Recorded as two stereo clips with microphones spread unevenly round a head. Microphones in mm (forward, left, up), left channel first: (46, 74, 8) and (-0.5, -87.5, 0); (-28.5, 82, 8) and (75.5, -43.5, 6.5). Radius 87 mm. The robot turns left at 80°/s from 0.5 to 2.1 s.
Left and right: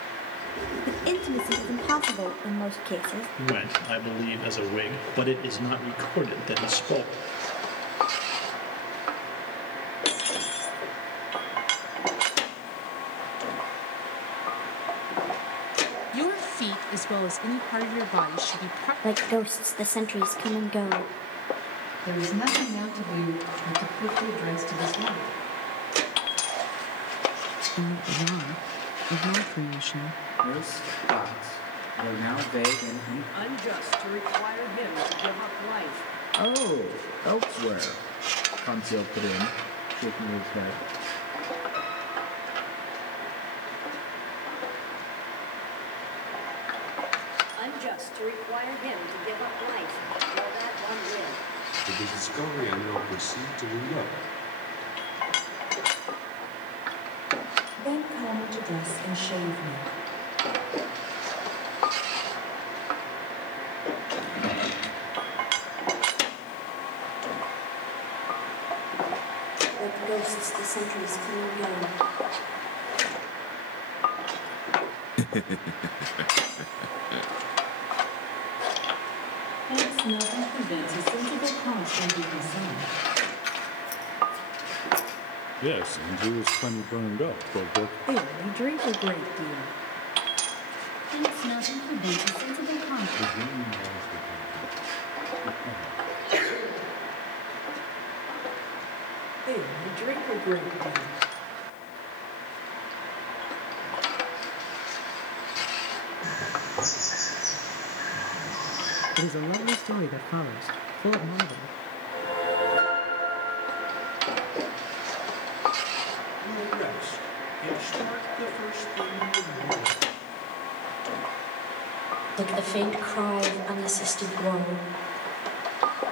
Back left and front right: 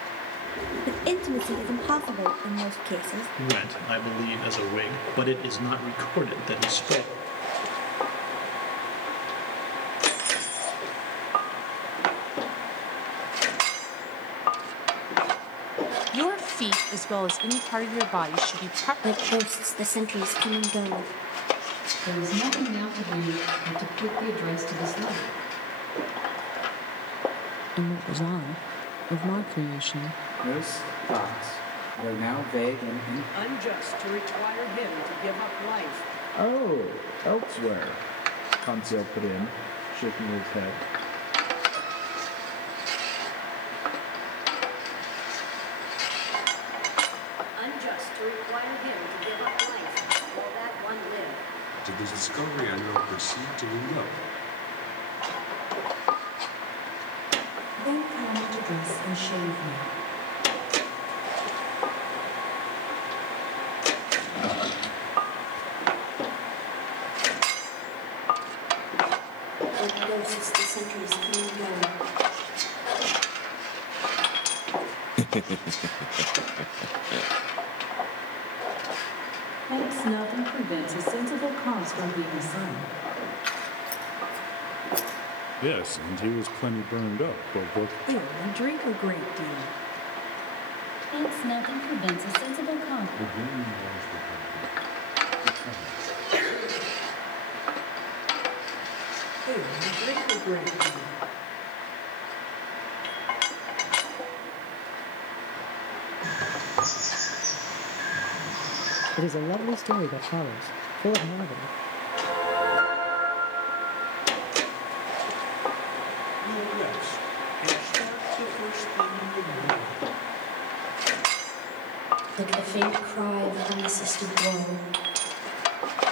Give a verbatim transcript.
But intimacy is impossible in most cases. Went, I believe, as a rig, but it is not recorded that he spoke. Your feet, as well as any part of your body, should be proper. Like ghosts, the sentries come and go. There is nothing now to do but to put the address to this letter. In one of my creation. Those thoughts are now vague and, and unjust to require him to give up life. Oh, elsewhere, Conseil put in, shaking his head. Unjust to require him to give up life, or that one live. It is discovery I will proceed to New York. Then come to dress and shave me. Like ghosts, the sentries come and go. Thanks, nothing prevents a sensible cause from being signed. Yes, and he was plenty burned up, poor book. Here, and drink a great deal. Thanks, nothing prevents a sensible cause. Here, and drink a great deal. It is a lovely story that follows, full of marvel. We'll rest and start the first thing in the morning. Like the faint cry of unassisted woe.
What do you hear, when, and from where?
0.9 s a woman speaking: 90° left, 1.8 m; by 3.3 s 10° right, 1.8 m
3.4 s a man speaking: 115° left, 1.7 m
10.1 s cutlery clinking: 60° left, 0.7 m
16.1 s a woman speaking: 45° left, 0.8 m
19.0 s a woman speaking: 10° right, 1.8 m
22.1 s a woman speaking: straight ahead, 9.5 m
27.8 s a woman speaking: 70° left, 0.5 m
30.4 s a man speaking: 65° left, 2 m
33.3 s a woman speaking: 95° left, 3 m
36.4 s a man speaking: 95° left, 1.2 m
41.7 s a piano: 15° left, 9.5 m
47.6 s a woman speaking: 65° right, 3 m
51.8 s a man speaking: 130° left, 3 m
57.8 s a woman speaking: 40° right, 5 m
64.2 s a drawer: 75° left, 1.5 m
69.8 s a woman speaking: straight ahead, 4 m
75.2 s laughter: 75° left, 0.5 m
79.7 s a woman speaking: 20° left, 4.5 m
83.4 s scissors: 45° left, 6 m
85.6 s a man speaking: 120° left, 0.8 m
88.1 s a woman speaking: 150° left, 1.6 m
91.1 s a woman speaking: 75° left, 5.5 m
93.2 s a man speaking: straight ahead, 2.5 m
96.1 s a sneeze: 70° right, 7 m
99.5 s a woman speaking: 60° right, 5.5 m
106.2 s a bird: straight ahead, 4.5 m
109.2 s a man speaking: 80° left, 0.5 m
112.1 s a whoosh: 15° left, 7.5 m
116.4 s a man speaking: 100° left, 3.5 m
122.4 s a woman speaking: 15° right, 6.5 m